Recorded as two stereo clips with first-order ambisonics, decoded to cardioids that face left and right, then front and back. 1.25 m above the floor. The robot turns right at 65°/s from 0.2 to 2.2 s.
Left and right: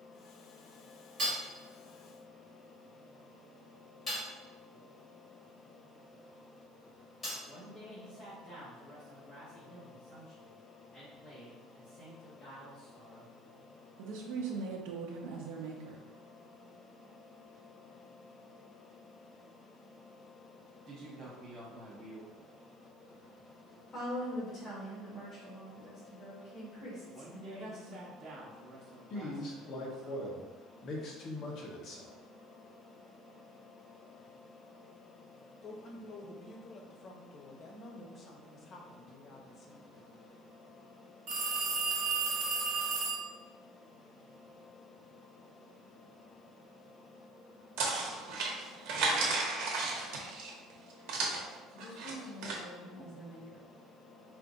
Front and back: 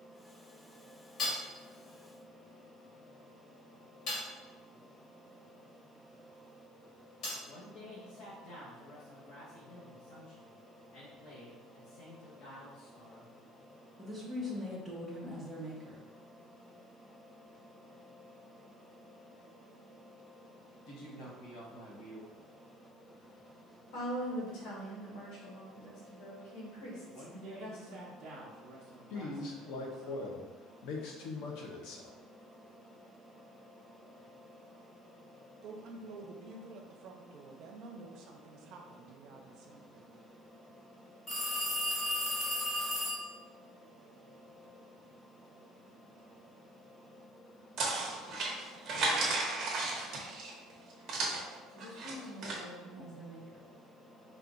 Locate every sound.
1.2 s hammering: 45° right, 1.5 m; by 7.3 s 20° left, 1.5 m
7.5 s a man speaking: 35° left, 1.5 m
14.0 s a woman speaking: 90° right, 0.7 m
20.9 s a man speaking: 25° right, 1.4 m
23.9 s a woman speaking: 10° left, 1.8 m
27.1 s a man speaking: 145° right, 0.7 m
29.1 s a man speaking: 35° left, 0.8 m
35.6 s a woman speaking: 145° left, 0.6 m
41.3 s a phone ringing: 60° right, 1.4 m
47.8 s knocking: 120° right, 0.9 m
51.7 s a woman speaking: 60° left, 1.8 m